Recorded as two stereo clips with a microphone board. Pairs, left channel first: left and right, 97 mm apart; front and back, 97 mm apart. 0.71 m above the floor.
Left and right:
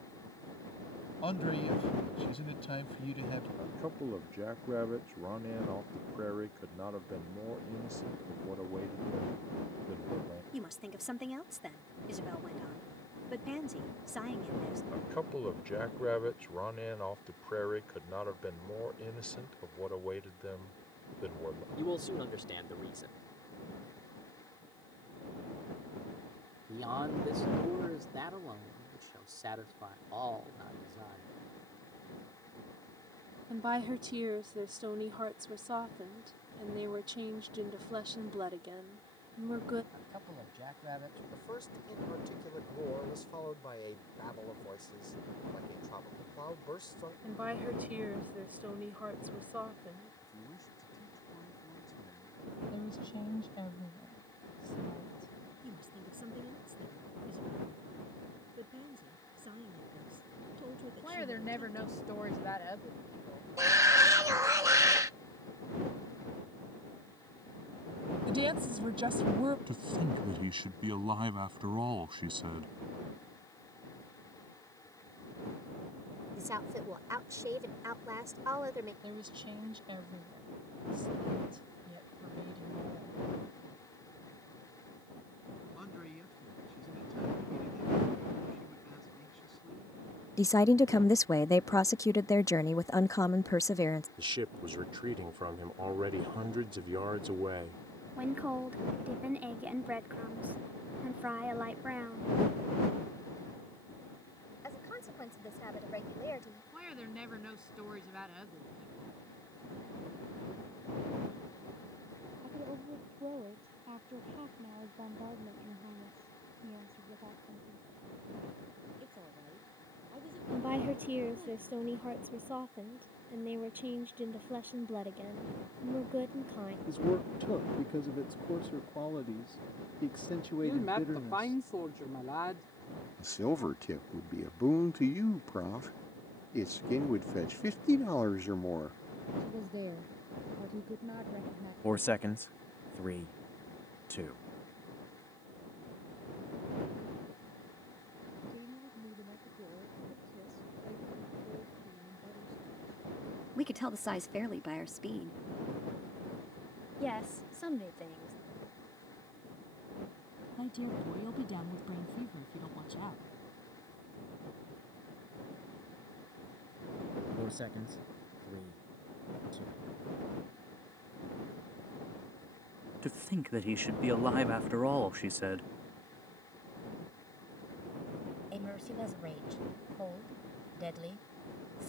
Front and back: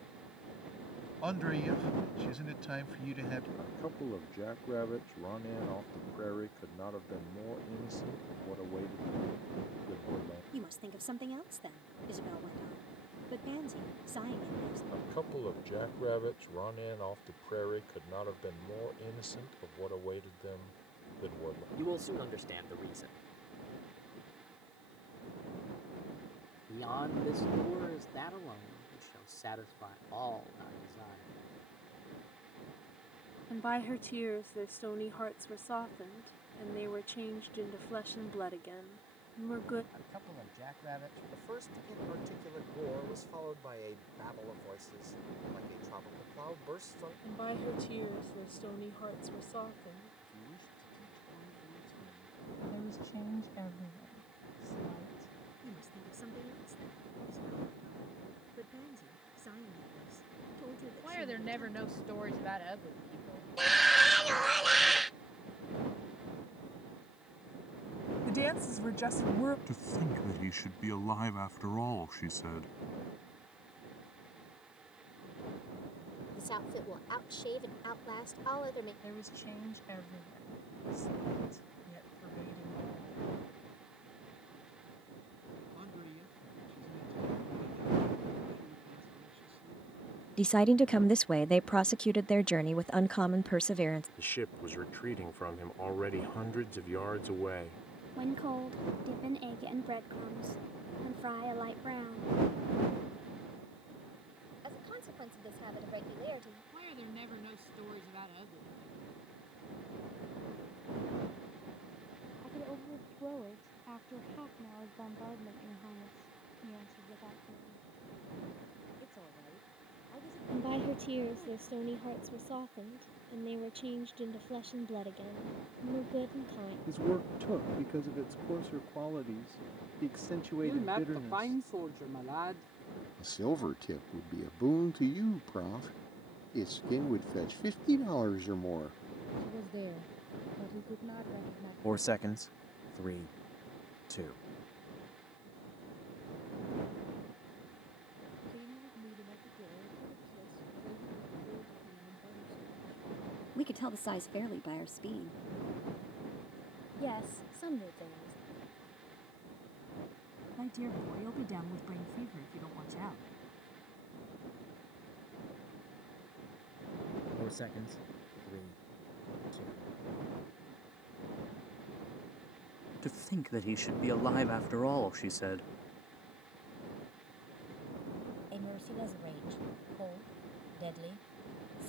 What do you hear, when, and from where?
1.2 s a man speaking: 100° left
3.6 s a man speaking: 40° right
10.5 s a woman speaking: 175° right
14.9 s a man speaking: 10° left
21.8 s a man speaking: 125° left
26.7 s a man speaking: 50° right
33.5 s a woman speaking: 65° right
39.9 s a man speaking: 130° right
41.3 s a man speaking: 130° left
47.2 s a woman speaking: 15° right
50.2 s a man speaking: 40° left
52.7 s a woman speaking: 55° left
55.6 s a woman speaking: 120° right
61.0 s a woman speaking: 105° left
63.6 s a shout: 90° right
68.3 s a woman speaking: 65° right
69.7 s a man speaking: 60° right
76.4 s a woman speaking: 35° right
79.0 s a woman speaking: 60° right
85.8 s a man speaking: straight behind
90.4 s a woman speaking: 70° left
94.2 s a man speaking: 65° right
98.2 s a woman speaking: 160° right
104.6 s a woman speaking: 150° left
106.7 s a woman speaking: 170° right
112.4 s a woman speaking: 90° right
119.0 s a woman speaking: 60° right
120.5 s a woman speaking: 160° right
126.9 s a man speaking: 115° left
130.6 s a woman speaking: 135° left
133.2 s a man speaking: 35° left
139.4 s a woman speaking: 140° right
141.8 s a man speaking: 35° left
148.5 s a woman speaking: 145° right
153.6 s a woman speaking: 5° right
157.0 s a woman speaking: 10° left
160.6 s a woman speaking: 120° left
167.4 s a man speaking: 50° right
173.0 s a man speaking: 35° right
178.5 s a woman speaking: 175° right